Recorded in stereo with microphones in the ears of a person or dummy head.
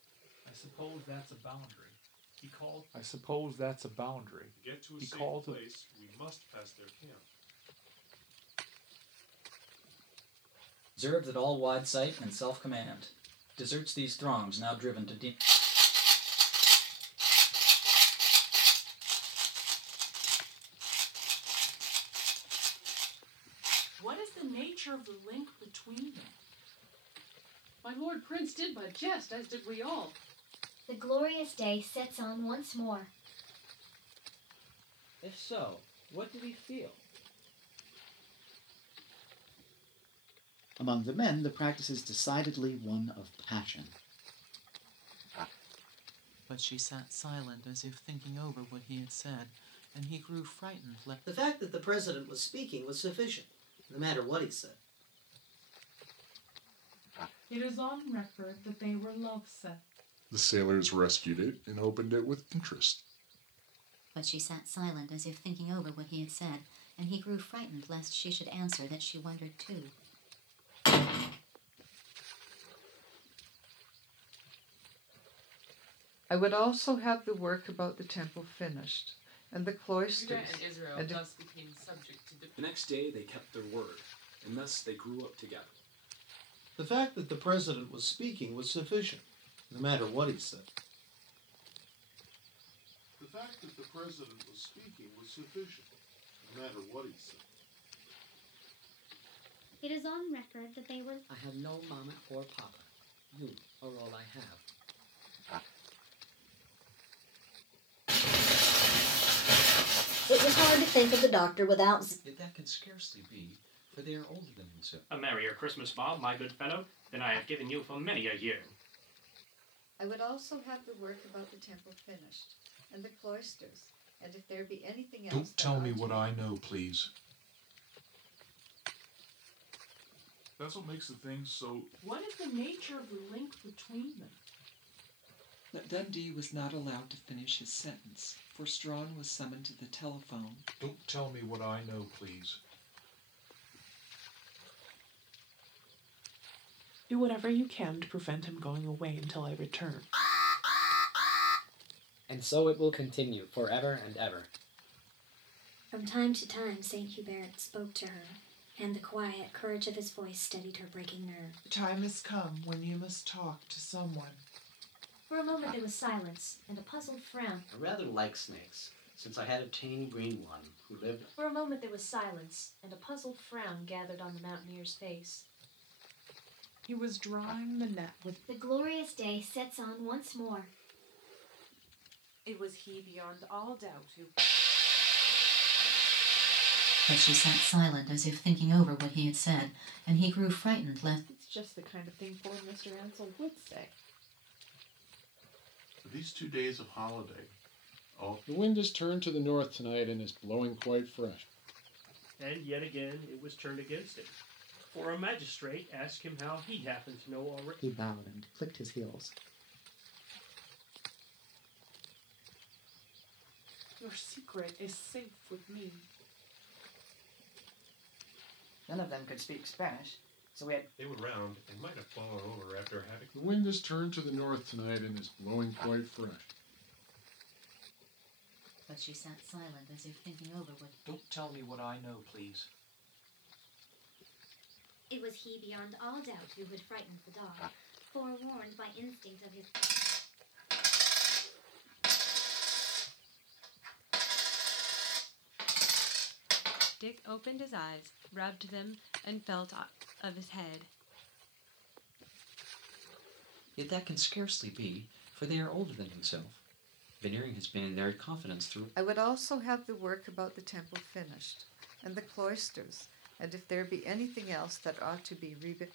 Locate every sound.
0.5 s a man speaking: 60° left (ahead or behind), 1.8 m
2.9 s a man speaking: 15° right (ahead or behind), 0.5 m
4.6 s a man speaking: 80° left, 1.7 m
11.0 s a man speaking: centre (ahead or behind), 1.0 m
15.4 s a rattle: 25° right (ahead or behind), 1.5 m
19.0 s a rattle: 65° right (ahead or behind), 0.8 m
24.0 s a woman speaking: 80° right, 2 m
27.8 s a woman speaking: 15° left (ahead or behind), 2.0 m
30.9 s a woman speaking: 25° left (ahead or behind), 2.0 m
35.2 s a man speaking: 35° left (ahead or behind), 0.7 m
40.8 s a man speaking: 25° left (ahead or behind), 0.8 m
46.5 s a woman speaking: 80° right, 0.6 m
51.3 s a man speaking: 55° right (ahead or behind), 1.7 m
57.5 s a woman speaking: 55° left (ahead or behind), 1.1 m
60.3 s a man speaking: 80° right, 0.7 m
64.2 s a woman speaking: 85° right, 1.0 m
70.8 s a door slam: 25° left (ahead or behind), 0.7 m
76.3 s a woman speaking: 10° left (ahead or behind), 0.7 m
80.2 s a woman speaking: 75° left (ahead or behind), 1.8 m
82.6 s a man speaking: 75° right (ahead or behind), 1.5 m
86.8 s a man speaking: 25° right (ahead or behind), 0.9 m
93.2 s a man speaking: 5° right (ahead or behind), 1.5 m
99.8 s a woman speaking: 35° left (ahead or behind), 0.8 m
101.3 s a man speaking: 50° right (ahead or behind), 1.2 m
108.1 s crumpling: 15° left (ahead or behind), 2 m
110.3 s a woman speaking: 20° left (ahead or behind), 1.1 m
112.2 s a man speaking: 80° right, 2 m
115.1 s a man speaking: centre (ahead or behind), 2 m
120.0 s a woman speaking: 85° right, 1.9 m
125.3 s a woman speaking: 75° right (ahead or behind), 1.7 m
130.6 s a man speaking: 10° right (ahead or behind), 1.0 m
132.0 s a woman speaking: 35° left (ahead or behind), 1.5 m
135.7 s a woman speaking: 30° left (ahead or behind), 0.8 m
140.8 s a woman speaking: 30° left (ahead or behind), 1.8 m
147.1 s a woman speaking: centre (ahead or behind), 0.6 m
150.1 s an alarm: 60° left (ahead or behind), 0.8 m
152.3 s a man speaking: 30° left (ahead or behind), 0.6 m
155.9 s a woman speaking: 30° right (ahead or behind), 1.5 m
161.7 s a woman speaking: 55° left (ahead or behind), 0.9 m
165.3 s a woman speaking: 55° left (ahead or behind), 1.1 m
167.7 s a man speaking: 85° left, 1.5 m
171.4 s a woman speaking: 10° left (ahead or behind), 2 m
176.9 s a woman speaking: 55° right (ahead or behind), 0.9 m
178.5 s a woman speaking: 45° right (ahead or behind), 1.5 m
182.5 s a woman speaking: 15° right (ahead or behind), 1.3 m
184.4 s a hiss: 45° right (ahead or behind), 1.6 m
187.1 s a woman speaking: 80° right, 2 m
191.3 s a woman speaking: 35° right (ahead or behind), 0.5 m
196.0 s a man speaking: 20° left (ahead or behind), 2 m
198.5 s a man speaking: 30° left (ahead or behind), 0.6 m
202.4 s a man speaking: 10° right (ahead or behind), 1.2 m
207.8 s a man speaking: 20° left (ahead or behind), 0.6 m
214.0 s a woman speaking: 50° right (ahead or behind), 1.5 m
218.9 s a man speaking: 20° left (ahead or behind), 1.3 m
221.0 s a man speaking: 30° left (ahead or behind), 1.8 m
223.3 s a man speaking: 75° left (ahead or behind), 1.0 m
228.9 s a woman speaking: 10° right (ahead or behind), 1.8 m
231.1 s a woman speaking: 15° left (ahead or behind), 2.5 m
235.1 s a woman speaking: 60° left (ahead or behind), 1.1 m
239.7 s a dropped coin: 55° right (ahead or behind), 1.8 m
245.6 s a dropped coin: 10° right (ahead or behind), 1.7 m
247.0 s a woman speaking: 75° left (ahead or behind), 0.5 m
253.8 s a man speaking: 75° right (ahead or behind), 1.2 m
259.0 s a woman speaking: 60° right (ahead or behind), 0.6 m